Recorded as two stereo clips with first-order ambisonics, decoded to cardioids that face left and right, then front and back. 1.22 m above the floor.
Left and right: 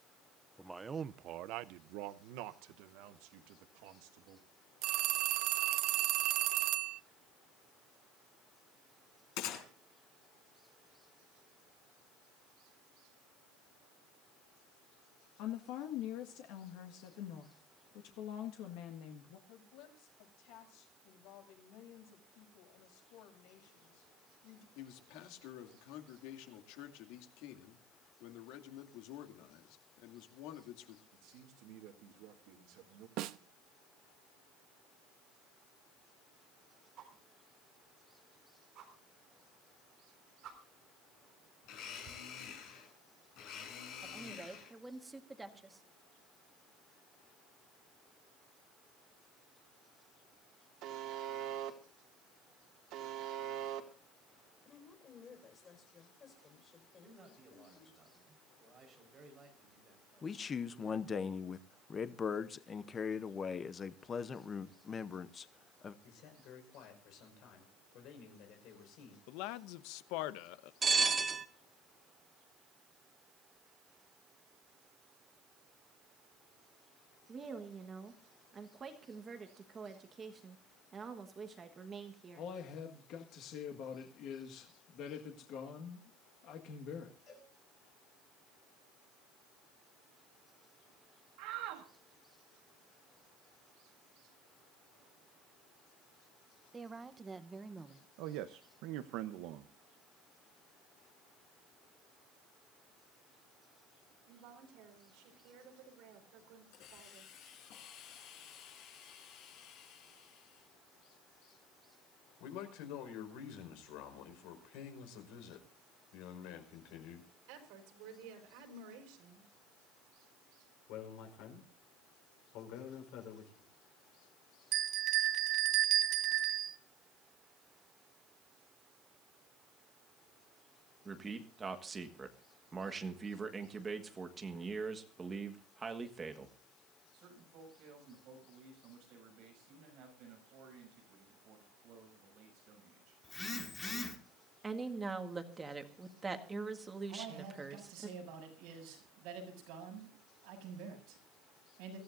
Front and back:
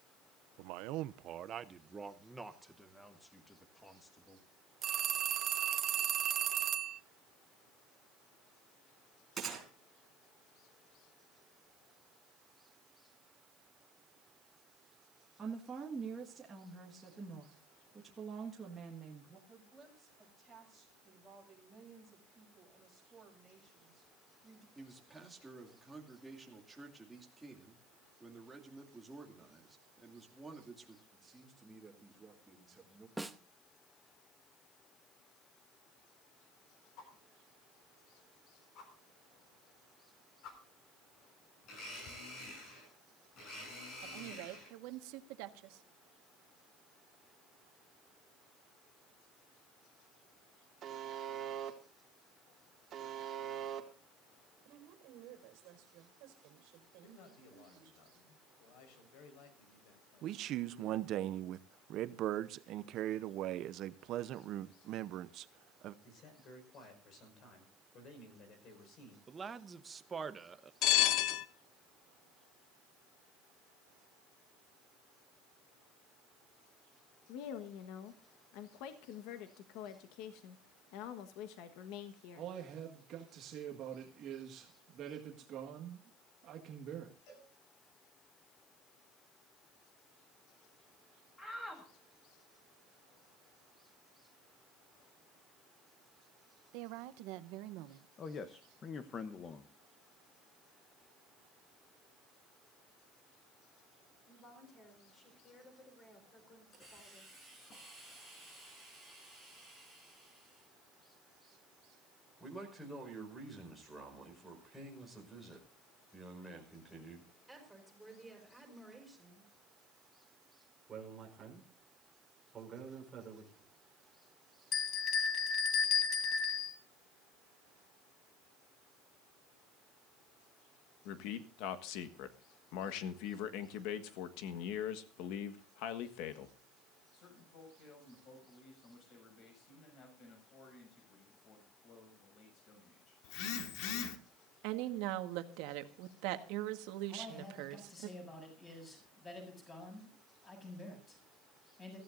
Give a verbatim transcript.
For my own part, I did wrong not to denounce you to the constable. On the farm nearest to Elmhurst at the north, which belonged to a man named Wolf, a glimpse of tasks involving millions of people and a score of nations. He was pastor of the Congregational Church at East Canaan when the regiment was organized, and was one of its... It seems to me that these ruffians have no... At any rate, it wouldn't suit the Duchess. We choose one dainty with red birds and carry it away as a pleasant remembrance of... They sat very quiet for some time, for they knew that if they were seen... The lads of Sparta... Really, you know, I'm quite converted to coeducation, and I almost wish I'd remained here. All I have got to say about it is that if it's gone, I can bear it. They arrived at that very moment. Oh, yes. Bring your friend along. Involuntarily, she peered over the rail for a glimpse of Balder. We'd like to know your reason, Mister Romilly, for paying us a visit, the young man continued. Efforts worthy of admiration. Well, my friend, I'll go no further with you. Repeat, top secret. Martian fever incubates fourteen years, believed highly fatal. Certain folk tales and the folk beliefs on which they were based seem to have been of hoary antiquity before the close of the late Stone Age. Annie now looked at it with that irresolution of hers. All I have got to say about it is that if it's gone, I can bear it. And it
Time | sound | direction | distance
0.6 | a man speaking | straight behind | 0.5 m
4.8 | a phone ringing | 120° right | 0.7 m
9.4 | a gunshot | 105° left | 4 m
15.4 | a woman speaking | 105° left | 1.8 m
19.5 | a woman speaking | 95° left | 7.5 m
24.8 | a man speaking | 100° left | 2.5 m
31.1 | a man speaking | 100° right | 2.5 m
33.2 | a snare drum | 95° right | 0.7 m
37.0 | a whoosh | 35° right | 3.5 m
41.6 | a blender | 50° left | 8.5 m
44.0 | a woman speaking | 170° right | 1.5 m
50.8 | a buzzer | 125° right | 2 m
54.6 | a woman speaking | 155° left | 3.5 m
57.0 | a man speaking | 20° right | 5 m
60.2 | a man speaking | 155° left | 0.7 m
66.0 | a man speaking | 50° left | 5.5 m
69.3 | a man speaking | 105° left | 0.9 m
70.8 | a bell | 20° right | 0.7 m
77.3 | a woman speaking | 20° right | 1.3 m
82.3 | a man speaking | 130° left | 1.8 m
87.3 | a cowbell | 25° left | 9.5 m
91.4 | a shout | 80° right | 1.8 m
96.7 | a woman speaking | 165° right | 0.9 m
98.2 | a man speaking | 65° right | 0.9 m
104.3 | a woman speaking | 65° right | 4 m
106.7 | a hiss | 60° left | 7 m
112.4 | a man speaking | 90° left | 5 m
117.5 | a woman speaking | 90° right | 4.5 m
120.9 | a man speaking | 110° left | 5.5 m
124.7 | a bell | 50° right | 3 m
131.1 | a man speaking | 15° right | 1.5 m
137.1 | a man speaking | 45° right | 7 m
143.2 | a phone buzzing | 15° left | 1.8 m
144.6 | a woman speaking | 165° right | 1.5 m
147.1 | a man speaking | 70° right | 7 m